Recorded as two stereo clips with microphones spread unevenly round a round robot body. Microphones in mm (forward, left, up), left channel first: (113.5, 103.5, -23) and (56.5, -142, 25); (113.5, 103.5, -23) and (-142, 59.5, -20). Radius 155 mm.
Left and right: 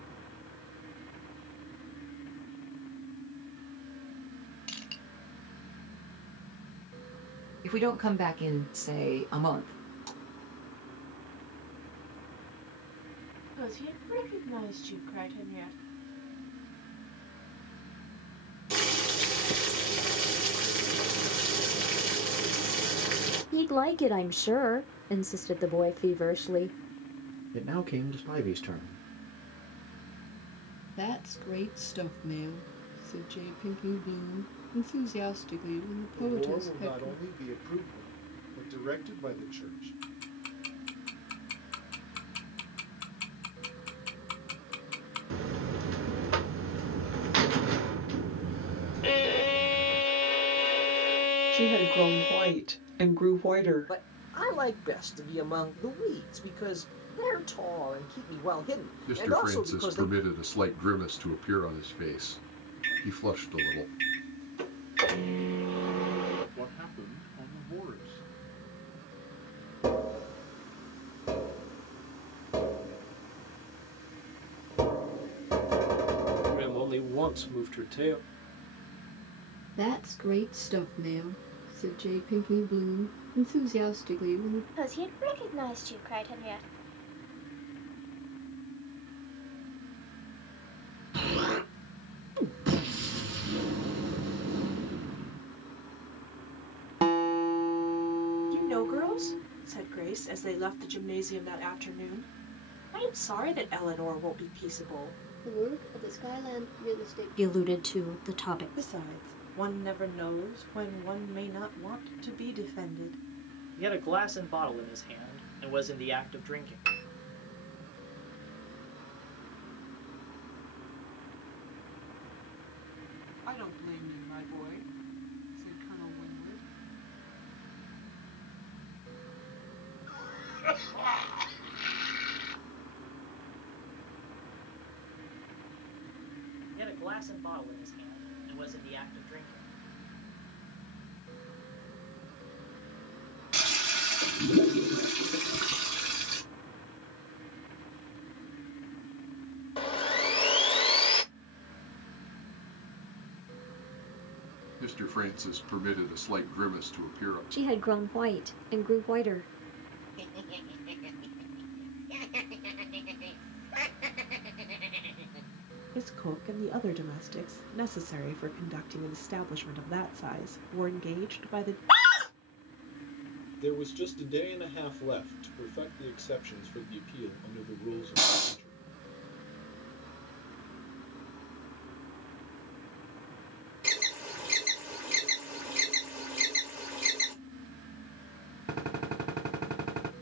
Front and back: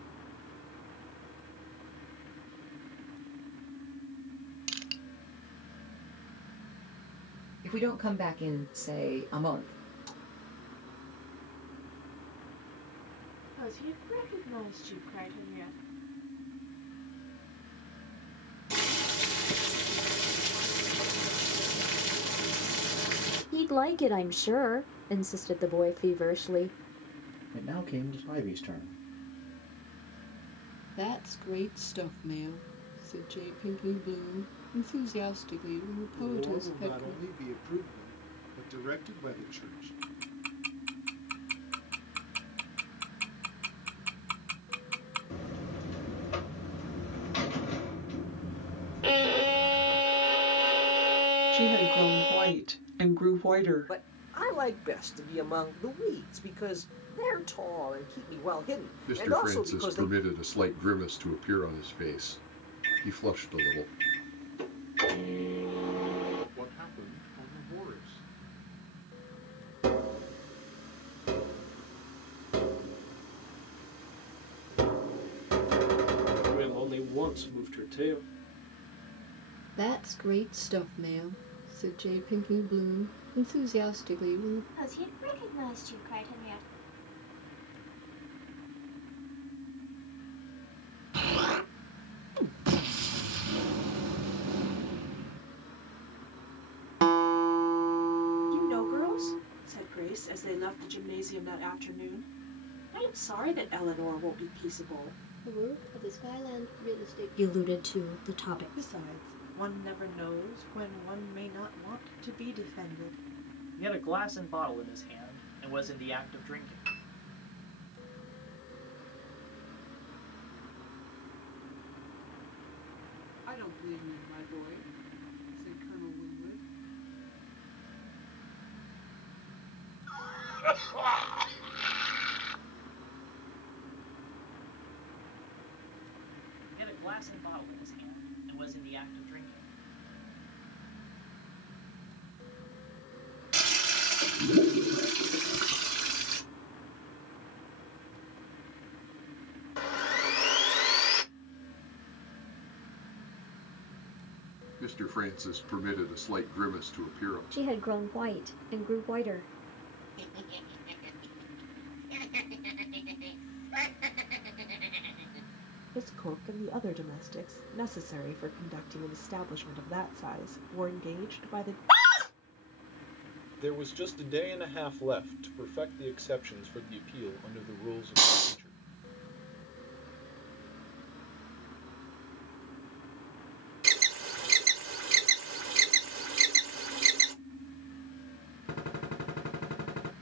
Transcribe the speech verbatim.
If we don't come back in, say, a month. Does he recognize you? Cried Henriette. He'd like it, I'm sure, insisted the boy feverishly. It now came to Spivey's turn. That's great stuff, Mail, said J. Pinkney Bloom, enthusiastically, when the poetess had... The war will not only be approved of, but directed by the church. She had grown white and grew whiter. But I like best to be among the weeds because they're tall and keep me well hidden. Mister And also Francis because permitted they... a slight grimace to appear on his face. He flushed a little. What happened on the Horus? Grim only once moved her tail. That's great stuff, Mail, said J. Pinkney Bloom, enthusiastically, when the... Because he had recognized you, cried Henriette. You know, girls, said Grace as they left the gymnasium that afternoon, I am sorry that Eleanor won't be peaceable. The work of the Skyland real estate... He alluded to the topic. Besides, one never knows when one may not want to be defended. He had a glass and bottle in his hand and was in the act of drinking. I don't blame you, my boy, said Colonel Winwood. He had a glass and bottle in his hand and was in the act of drinking. Mister Francis permitted a slight grimace to appear on. She had grown white and grew whiter. His cook and the other domestics, necessary for conducting an establishment of that size, were engaged by the... There was just a day and a half left to perfect the exceptions for the appeal under the rules of procedure.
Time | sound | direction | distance
4.7 | crushing | 155° left | 0.8 m
7.6 | a woman speaking | 110° right | 1.1 m
10.1 | a splash | 120° right | 2.5 m
13.6 | a woman speaking | 105° right | 3 m
18.7 | boiling | 125° right | 3.5 m
23.5 | a woman speaking | 65° left | 0.7 m
27.5 | a man speaking | 90° right | 1.6 m
31.0 | a woman speaking | 60° left | 1.0 m
36.2 | a man speaking | 155° right | 1.6 m
40.0 | ticking | 105° left | 0.8 m
45.3 | a buzzer | 60° right | 0.6 m
49.0 | a violin | 120° left | 1.0 m
51.5 | a woman speaking | 155° right | 1.7 m
53.9 | a man speaking | 70° left | 0.8 m
59.1 | a man speaking | 150° right | 2.5 m
62.8 | a microwave | 90° right | 3 m
66.5 | a man speaking | 140° right | 1.4 m
69.8 | tapping | 170° left | 1.0 m
76.5 | a man speaking | 115° right | 3 m
79.8 | a woman speaking | 155° right | 1.0 m
84.8 | a woman speaking | 35° right | 2 m
91.1 | an explosion | 150° right | 0.7 m
97.0 | a guitar | straight behind | 0.8 m
98.5 | a woman speaking | 110° right | 4.5 m
105.5 | a woman speaking | 25° right | 2.5 m
107.4 | a woman speaking | 5° left | 1.3 m
108.8 | a woman speaking | 110° right | 2.5 m
113.8 | a man speaking | 75° right | 2.5 m
116.8 | a piano | 100° right | 0.7 m
123.5 | a woman speaking | 105° right | 4 m
130.1 | a cough | 95° left | 0.9 m
136.7 | a man speaking | 145° right | 2 m
143.5 | a toilet flushing | 160° right | 1.7 m
149.8 | sawing | 20° left | 0.6 m
154.8 | a man speaking | 90° right | 3.5 m
157.5 | a woman speaking | 115° right | 1.0 m
160.2 | laughter | 170° right | 1.5 m
165.9 | a woman speaking | 110° right | 0.7 m
171.9 | a scream | 75° left | 0.9 m
173.6 | a man speaking | 110° left | 1.0 m
178.2 | breathing | 170° right | 1.2 m
183.8 | an alarm | 165° left | 0.8 m
188.7 | a gunshot | 50° right | 2.5 m